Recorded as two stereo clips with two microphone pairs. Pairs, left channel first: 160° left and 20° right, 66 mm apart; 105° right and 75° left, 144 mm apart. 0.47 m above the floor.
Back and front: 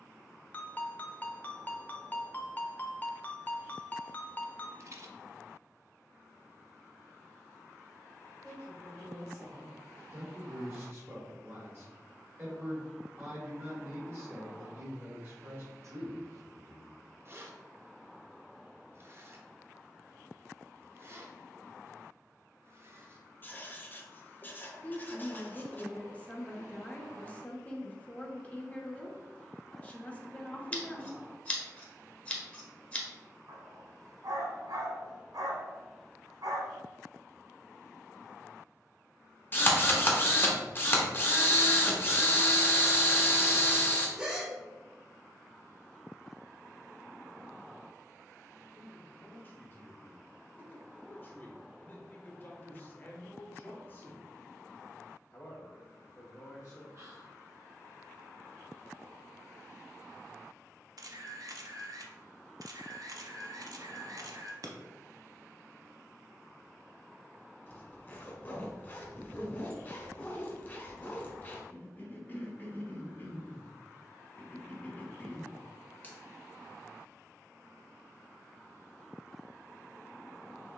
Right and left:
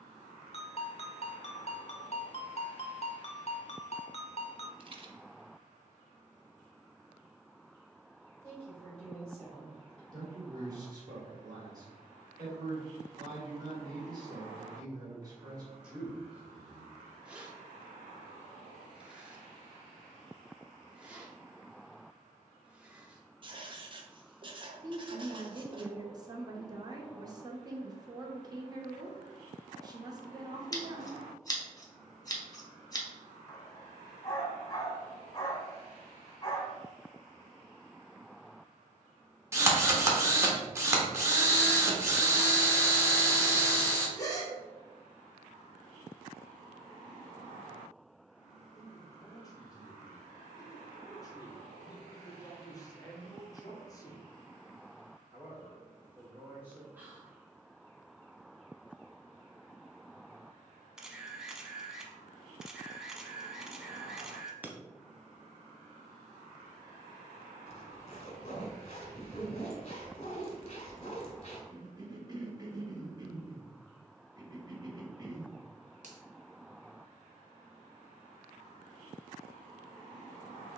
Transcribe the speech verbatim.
Thank you for doing so. Thank you, Bruce spoke at last. Edward, I do not need to say that you have expressed truth. Anytime I get here, somebody died or something before we came here to look. She must have been awfully young. Doctor Samuel Johnson. However, for your excerpt.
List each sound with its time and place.
0.5 s a ringtone: 140° right, 0.6 m
4.8 s a rattle: 20° left, 0.5 m
8.4 s a woman speaking: 175° left, 1.5 m
10.1 s a man speaking: 20° left, 1.3 m
15.8 s a man speaking: 5° right, 1.8 m
17.2 s keys jangling: 5° right, 0.8 m
23.4 s writing: 110° left, 0.6 m
24.8 s a woman speaking: 110° left, 0.8 m
30.7 s scissors: 145° right, 0.9 m
33.5 s a dog barking: 40° right, 0.9 m
39.5 s a drill: 130° left, 0.9 m
44.2 s a gasp: 85° right, 1.0 m
48.8 s a man speaking: 155° right, 1.0 m
55.3 s a man speaking: 145° left, 1.6 m
56.9 s whispering: straight ahead, 1.3 m
61.0 s a camera shutter: 15° right, 0.6 m
64.6 s breaking glass: 5° right, 0.6 m
67.7 s a zipper: 145° right, 1.1 m
71.7 s a cough: 115° left, 1.0 m
76.0 s a finger snap: 100° left, 1.2 m